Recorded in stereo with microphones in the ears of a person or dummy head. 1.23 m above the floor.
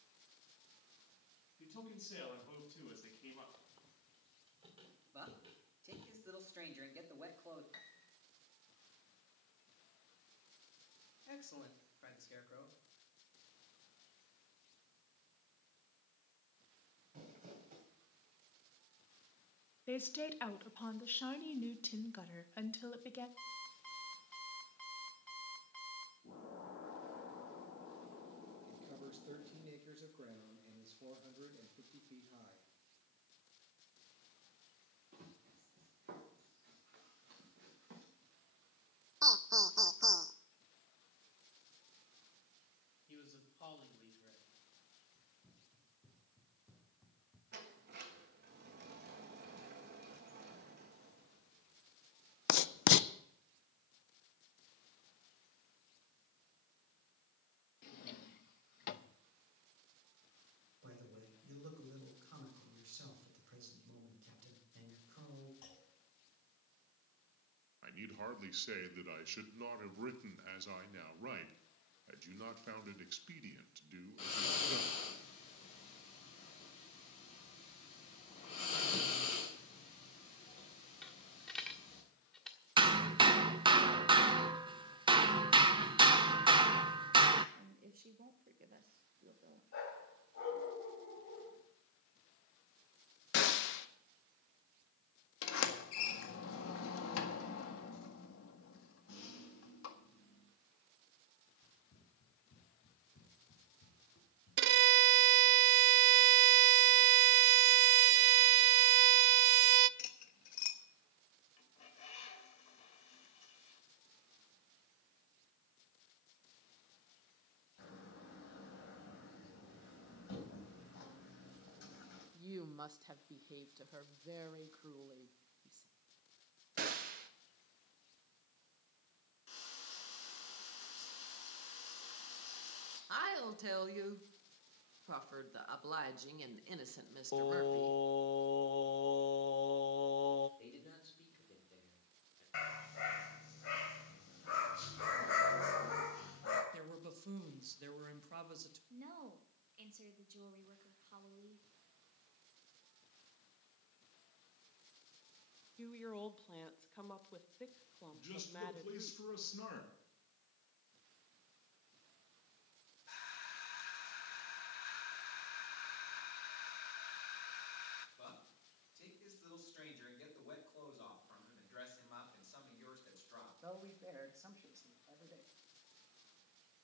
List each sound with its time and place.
1.6 s a man speaking: 45° left (ahead or behind), 6 m; by 3.4 s 35° left (ahead or behind), 6.5 m
3.5 s a squeak: 25° right (ahead or behind), 2.5 m
5.1 s a man speaking: 20° right (ahead or behind), 2 m
7.7 s a piano: 20° left (ahead or behind), 1.4 m
11.3 s a man speaking: 65° left (ahead or behind), 2.5 m
17.1 s crumpling: 45° right (ahead or behind), 3 m
19.9 s a woman speaking: 10° left (ahead or behind), 1.1 m
23.4 s an alarm clock: 10° left (ahead or behind), 3.5 m
26.2 s an explosion: 65° left (ahead or behind), 6.5 m
28.7 s a man speaking: 40° right (ahead or behind), 1.8 m
35.1 s running footsteps: 45° right (ahead or behind), 4 m; by 38.1 s 70° right (ahead or behind), 4.5 m
39.2 s laughter: 15° right (ahead or behind), 0.5 m
43.1 s a man speaking: 45° left (ahead or behind), 6 m
45.1 s running footsteps: centre (ahead or behind), 4 m
47.5 s a sliding door: 55° right (ahead or behind), 1.5 m
52.5 s writing: 65° left (ahead or behind), 0.5 m
57.8 s a drawer: 55° left (ahead or behind), 0.6 m
60.8 s a man speaking: 80° right, 4.5 m
65.6 s a clunk: 90° left, 7.5 m
67.8 s a man speaking: 60° right (ahead or behind), 1.2 m
74.2 s snoring: 40° left (ahead or behind), 4.5 m
81.0 s a dropped coin: 5° left (ahead or behind), 1.4 m
82.8 s hammering: 25° right (ahead or behind), 0.6 m
87.5 s a woman speaking: 45° right (ahead or behind), 1.3 m
89.7 s a dog barking: 75° left (ahead or behind), 3 m
93.3 s a gunshot: 65° left (ahead or behind), 1.2 m
95.4 s a sliding door: 85° left, 1.8 m
99.1 s a rattle: 80° left, 4.5 m
101.6 s running footsteps: 50° left (ahead or behind), 4.5 m; by 105.6 s 70° left (ahead or behind), 5.5 m
104.6 s a violin: 65° right (ahead or behind), 0.5 m
110.0 s cutlery clinking: 55° left (ahead or behind), 0.9 m
111.6 s a bird: 45° left (ahead or behind), 1.9 m
117.8 s a door slam: 75° left (ahead or behind), 4.5 m
122.3 s a woman speaking: 25° right (ahead or behind), 0.7 m
126.8 s a gunshot: 50° right (ahead or behind), 0.9 m
129.5 s frying: 40° left (ahead or behind), 2.5 m
133.1 s a woman speaking: 70° right (ahead or behind), 1.1 m
137.3 s singing: 60° left (ahead or behind), 0.6 m
140.6 s a man speaking: 50° left (ahead or behind), 4.5 m
142.5 s a dog barking: 80° left, 3 m
146.7 s a man speaking: 55° right (ahead or behind), 1.3 m
148.9 s a woman speaking: 45° right (ahead or behind), 1.4 m
155.8 s a woman speaking: 5° left (ahead or behind), 1.0 m
158.1 s a man speaking: 75° left (ahead or behind), 2 m
163.1 s breathing: 50° left (ahead or behind), 1.0 m
168.2 s a man speaking: 70° left (ahead or behind), 6.5 m
173.6 s a man speaking: 15° right (ahead or behind), 2 m